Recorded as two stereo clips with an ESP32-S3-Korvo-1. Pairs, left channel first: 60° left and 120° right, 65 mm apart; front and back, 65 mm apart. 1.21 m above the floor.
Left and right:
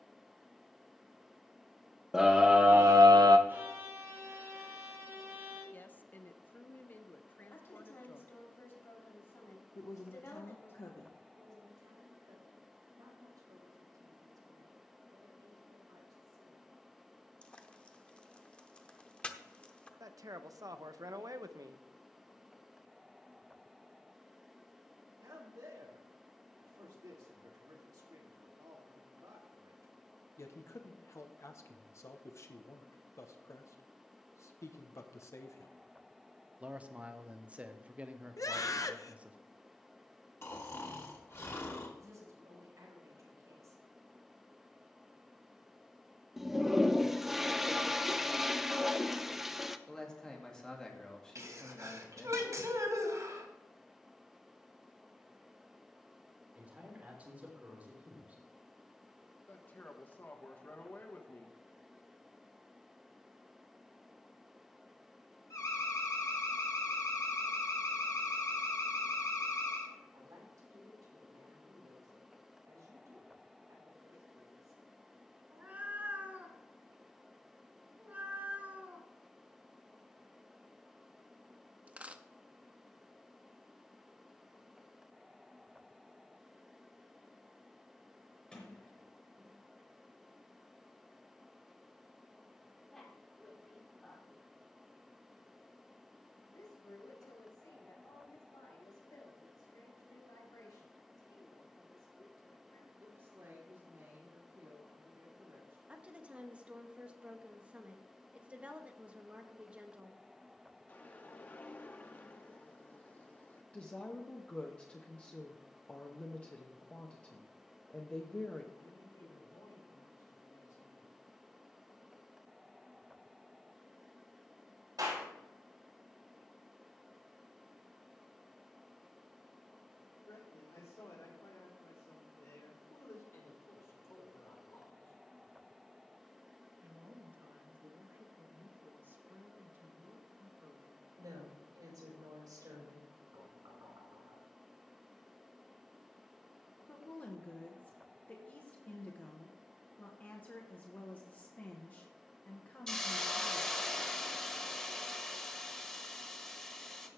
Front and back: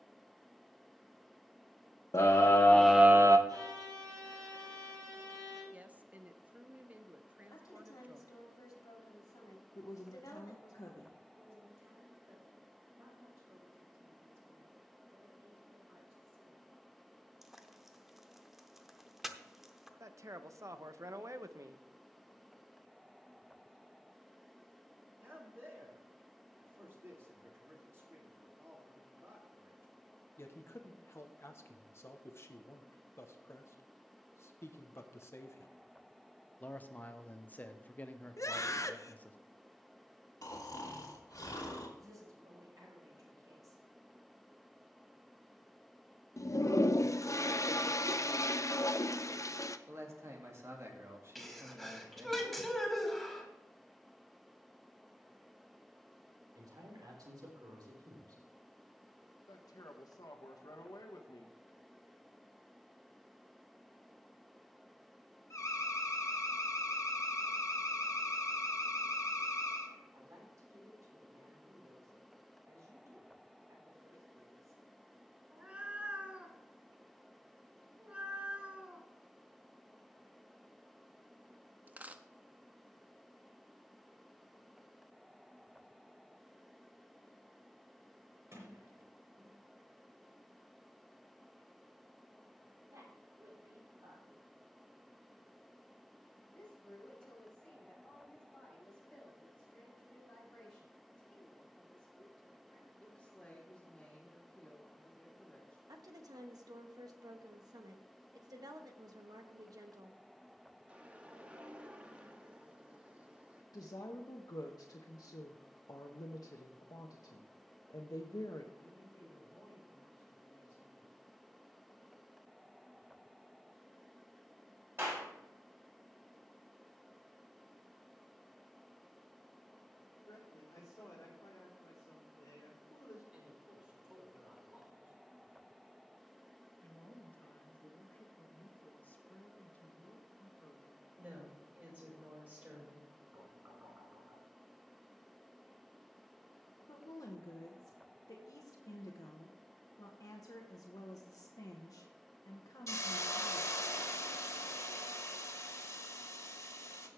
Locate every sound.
2.1 s a scream: 35° right, 1.0 m; by 3.4 s 145° right, 0.7 m
3.5 s a violin: 175° right, 6 m
5.7 s a woman speaking: 120° left, 0.6 m
7.5 s a woman speaking: 10° left, 2.5 m
9.8 s a woman speaking: 30° left, 1.0 m
11.3 s a woman speaking: 130° right, 5 m
17.4 s frying: 100° left, 0.8 m
20.0 s a man speaking: 145° right, 0.7 m
25.2 s a man speaking: 125° right, 2.0 m
30.4 s a man speaking: 35° left, 0.9 m
36.6 s a man speaking: 55° right, 0.8 m
38.4 s a scream: 30° left, 0.6 m
40.4 s snoring: 20° left, 2.5 m
42.0 s a woman speaking: 155° right, 4.5 m
46.4 s a toilet flushing: 35° right, 0.5 m
49.9 s a man speaking: 140° left, 2 m
51.4 s a sneeze: 90° right, 2.5 m
56.5 s a man speaking: 170° left, 3.5 m
59.5 s a man speaking: straight ahead, 1.4 m
65.5 s an alarm: 35° left, 3.5 m
70.1 s a woman speaking: 145° right, 4.5 m
75.5 s a cat meowing: 135° right, 1.2 m
81.9 s a dropped coin: 155° right, 0.6 m
88.5 s a sliding door: 135° left, 4 m
92.9 s a woman speaking: 145° left, 3 m
96.5 s a woman speaking: 75° left, 5.5 m
103.0 s a woman speaking: 75° right, 1.8 m
105.9 s a woman speaking: 170° left, 1.3 m
110.9 s a whoosh: 115° left, 0.8 m
113.7 s a woman speaking: 10° right, 1.0 m
118.8 s a man speaking: 60° left, 6 m
125.0 s a clap: 135° right, 5.5 m
130.3 s a man speaking: 30° left, 4 m
133.3 s a man speaking: 105° left, 4.5 m
136.8 s a woman speaking: 65° right, 1.3 m
141.2 s a woman speaking: 120° right, 5 m
143.3 s knocking: 120° right, 5.5 m
146.9 s a woman speaking: 5° right, 1.2 m
152.9 s a hiss: 20° right, 1.4 m